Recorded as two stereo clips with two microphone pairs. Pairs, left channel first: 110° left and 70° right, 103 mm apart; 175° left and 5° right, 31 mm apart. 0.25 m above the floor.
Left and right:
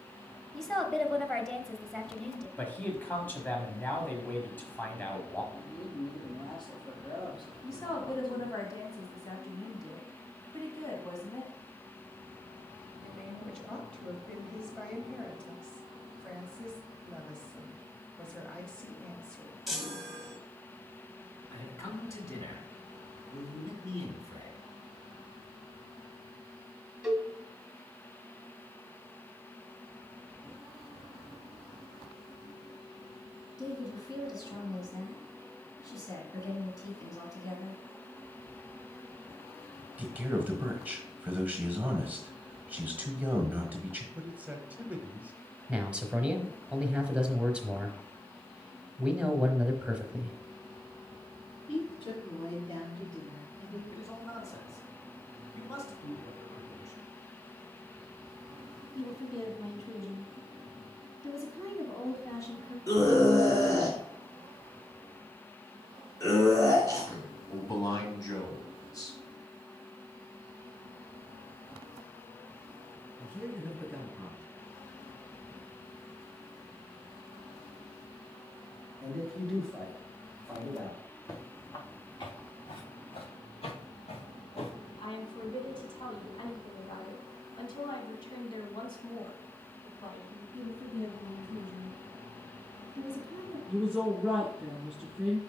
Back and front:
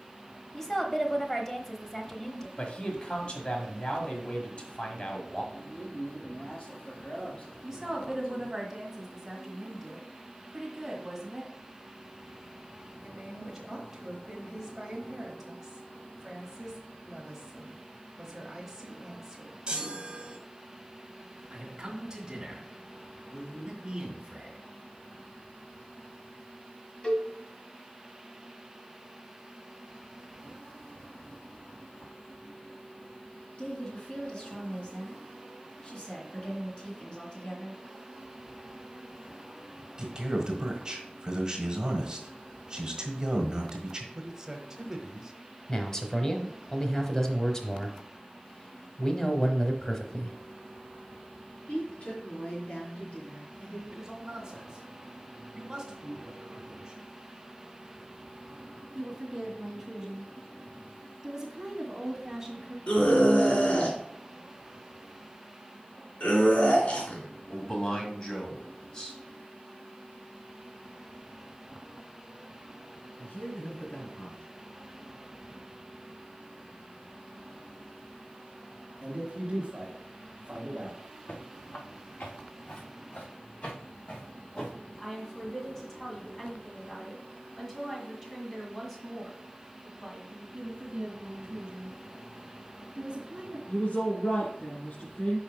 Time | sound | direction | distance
0.5 | a woman speaking | 175° right | 1.0 m
2.6 | a man speaking | 175° left | 1.2 m
5.5 | a man speaking | 155° left | 4 m
7.6 | a woman speaking | 75° left | 2.0 m
13.0 | a woman speaking | 55° left | 1.1 m
19.7 | a chime | 20° left | 1.4 m
21.5 | a man speaking | 60° left | 2 m
27.0 | a cowbell | 145° right | 1.5 m
33.6 | a woman speaking | 155° left | 1.7 m
40.0 | a man speaking | 15° right | 1.4 m
44.1 | a man speaking | 25° right | 1.0 m
45.7 | a man speaking | 135° right | 1.0 m
51.7 | a woman speaking | 150° left | 4.5 m
53.9 | a man speaking | 65° left | 2.5 m
59.0 | a woman speaking | 65° left | 2 m
62.9 | a scream | 170° left | 3 m
67.5 | a man speaking | 135° left | 1.8 m
73.2 | a man speaking | 165° right | 3 m
79.0 | a man speaking | 35° left | 1.4 m
81.3 | footsteps | 165° left | 1.9 m
85.0 | a woman speaking | 95° left | 2 m
90.5 | a woman speaking | 50° left | 2.5 m
93.7 | a woman speaking | 150° right | 2.5 m